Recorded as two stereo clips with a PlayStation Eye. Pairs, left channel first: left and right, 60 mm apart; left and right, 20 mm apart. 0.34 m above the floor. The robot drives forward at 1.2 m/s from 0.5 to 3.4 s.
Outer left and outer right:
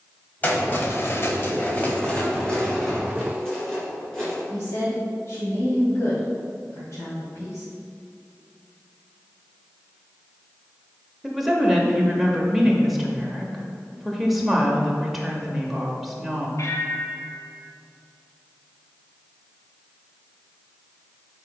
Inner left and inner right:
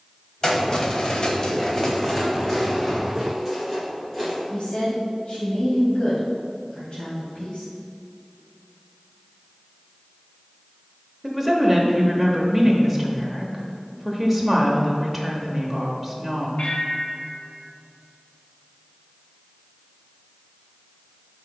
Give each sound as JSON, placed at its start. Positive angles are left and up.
{"t": 0.4, "sound": "keys jangling", "side_deg": 30, "distance_m": 1.1}
{"t": 4.5, "sound": "a woman speaking", "side_deg": 55, "distance_m": 2.0}
{"t": 11.2, "sound": "a woman speaking", "side_deg": -5, "distance_m": 0.9}
{"t": 16.6, "sound": "a bell", "side_deg": 65, "distance_m": 1.0}